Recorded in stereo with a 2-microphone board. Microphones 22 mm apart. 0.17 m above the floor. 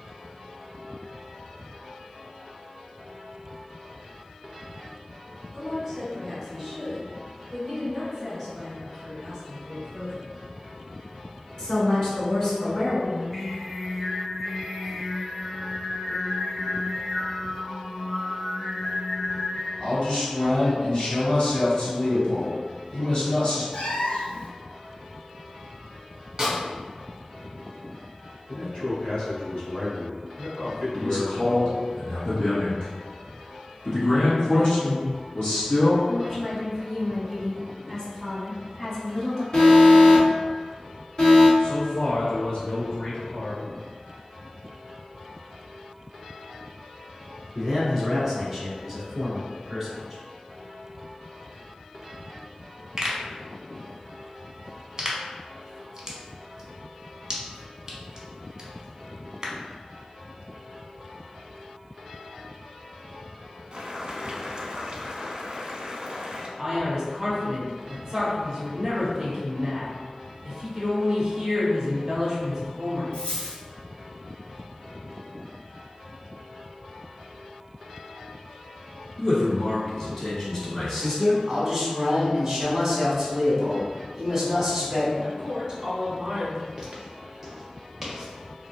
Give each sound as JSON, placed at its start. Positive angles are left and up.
{"t": 5.5, "sound": "a woman speaking", "side_deg": 0, "distance_m": 1.3}
{"t": 11.6, "sound": "a woman speaking", "side_deg": 25, "distance_m": 2.0}
{"t": 13.1, "sound": "singing", "side_deg": 10, "distance_m": 0.8}
{"t": 19.8, "sound": "a man speaking", "side_deg": 45, "distance_m": 1.5}
{"t": 23.7, "sound": "a cat meowing", "side_deg": 80, "distance_m": 0.6}
{"t": 26.4, "sound": "a snare drum", "side_deg": -25, "distance_m": 1.3}
{"t": 28.5, "sound": "a man speaking", "side_deg": 40, "distance_m": 1.3}
{"t": 30.9, "sound": "a man speaking", "side_deg": 35, "distance_m": 2.0}
{"t": 36.1, "sound": "a woman speaking", "side_deg": 20, "distance_m": 1.2}
{"t": 39.5, "sound": "an alarm", "side_deg": 35, "distance_m": 1.2}
{"t": 41.6, "sound": "a man speaking", "side_deg": 40, "distance_m": 1.2}
{"t": 47.5, "sound": "a man speaking", "side_deg": -10, "distance_m": 1.2}
{"t": 53.0, "sound": "a pop", "side_deg": -30, "distance_m": 0.7}
{"t": 63.7, "sound": "boiling", "side_deg": -45, "distance_m": 0.6}
{"t": 66.6, "sound": "a man speaking", "side_deg": -15, "distance_m": 1.0}
{"t": 73.1, "sound": "a dropped coin", "side_deg": 60, "distance_m": 1.2}
{"t": 79.2, "sound": "a man speaking", "side_deg": 20, "distance_m": 1.3}
{"t": 81.5, "sound": "a man speaking", "side_deg": -20, "distance_m": 1.1}
{"t": 85.2, "sound": "a woman speaking", "side_deg": -25, "distance_m": 1.0}
{"t": 86.8, "sound": "footsteps", "side_deg": -20, "distance_m": 1.0}